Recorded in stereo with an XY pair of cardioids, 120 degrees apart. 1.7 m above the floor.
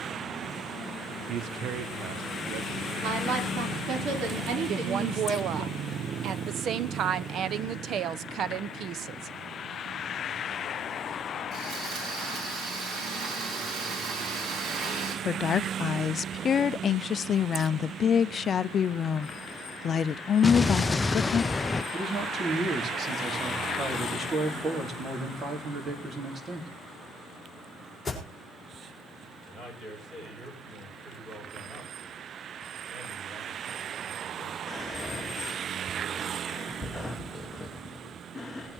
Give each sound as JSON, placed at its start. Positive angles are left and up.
{"t": 1.3, "sound": "a man speaking", "azimuth_deg": -50, "distance_m": 0.6}
{"t": 3.0, "sound": "a woman speaking", "azimuth_deg": -60, "distance_m": 5.0}
{"t": 4.7, "sound": "a woman speaking", "azimuth_deg": -55, "distance_m": 0.9}
{"t": 11.5, "sound": "sawing", "azimuth_deg": -50, "distance_m": 5.0}
{"t": 15.2, "sound": "a woman speaking", "azimuth_deg": 40, "distance_m": 0.6}
{"t": 20.4, "sound": "an explosion", "azimuth_deg": 20, "distance_m": 0.6}
{"t": 21.9, "sound": "a man speaking", "azimuth_deg": -30, "distance_m": 4.0}
{"t": 28.1, "sound": "an alarm", "azimuth_deg": 10, "distance_m": 6.0}
{"t": 29.5, "sound": "a man speaking", "azimuth_deg": -10, "distance_m": 9.5}
{"t": 34.7, "sound": "whispering", "azimuth_deg": 15, "distance_m": 1.4}